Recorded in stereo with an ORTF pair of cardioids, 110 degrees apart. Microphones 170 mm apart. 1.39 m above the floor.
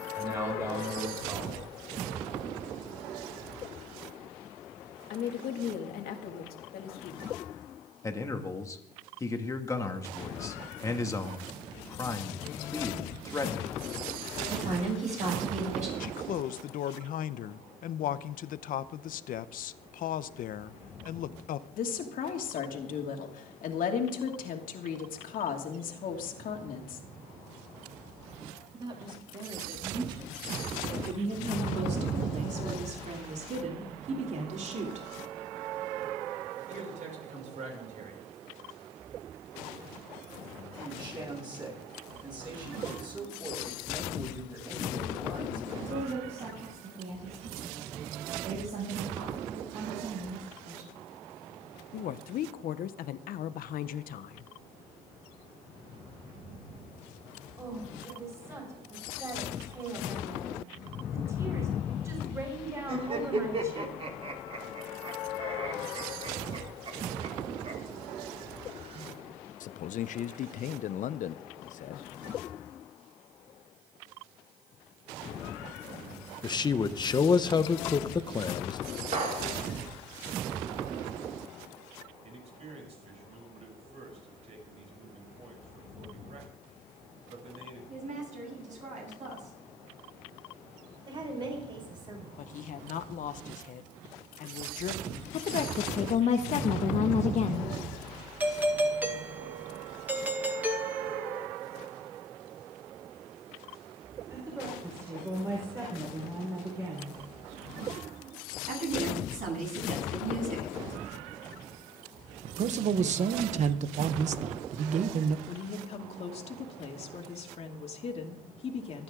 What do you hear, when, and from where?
0.1 s a man speaking: 20° right, 6 m
5.1 s a woman speaking: 70° left, 2.5 m
8.0 s a man speaking: 20° left, 2 m
14.5 s a woman speaking: 45° right, 8.5 m
16.0 s a man speaking: 60° left, 0.8 m
21.8 s a woman speaking: 60° left, 2.5 m
28.7 s a woman speaking: 30° right, 3 m
31.1 s a woman speaking: 45° right, 3 m
36.7 s a man speaking: 50° right, 6.5 m
40.8 s a man speaking: 30° right, 8.5 m
45.8 s a woman speaking: 45° right, 6.5 m
51.9 s a woman speaking: 65° left, 0.9 m
57.6 s a woman speaking: 20° right, 6.5 m
62.9 s laughter: 35° right, 4 m
69.6 s a man speaking: 55° left, 0.6 m
76.4 s a man speaking: 25° left, 0.9 m
79.1 s a gunshot: 55° right, 4 m
82.2 s a man speaking: 40° right, 6.5 m
87.9 s a woman speaking: 50° right, 9.5 m
91.1 s a woman speaking: 30° right, 4.5 m
92.4 s a woman speaking: 55° left, 1.4 m
95.3 s a woman speaking: 45° left, 1.2 m
98.4 s a doorbell: 10° right, 1.9 m
104.3 s a woman speaking: 20° right, 4.5 m
108.7 s a woman speaking: 55° right, 9.5 m
112.4 s a man speaking: 50° right, 1.1 m
115.5 s a woman speaking: 40° left, 2.5 m